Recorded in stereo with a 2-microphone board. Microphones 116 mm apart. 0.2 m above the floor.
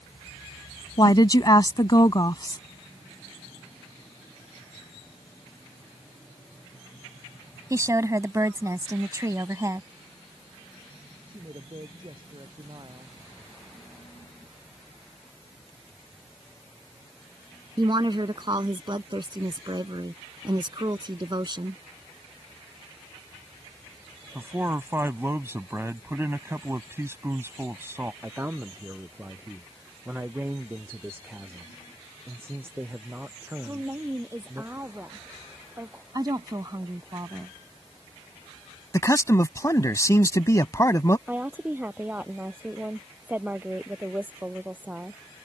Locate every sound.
1.0 s a woman speaking: 40° left (ahead or behind)
7.7 s a woman speaking: 30° right (ahead or behind)
11.3 s a man speaking: 45° right (ahead or behind)
17.8 s a woman speaking: 40° right (ahead or behind)
24.4 s a man speaking: 20° right (ahead or behind)
28.2 s a man speaking: 20° right (ahead or behind)
33.6 s a woman speaking: 25° right (ahead or behind)
36.1 s a woman speaking: 35° right (ahead or behind)
38.9 s a man speaking: 25° left (ahead or behind)
41.3 s a woman speaking: 15° right (ahead or behind)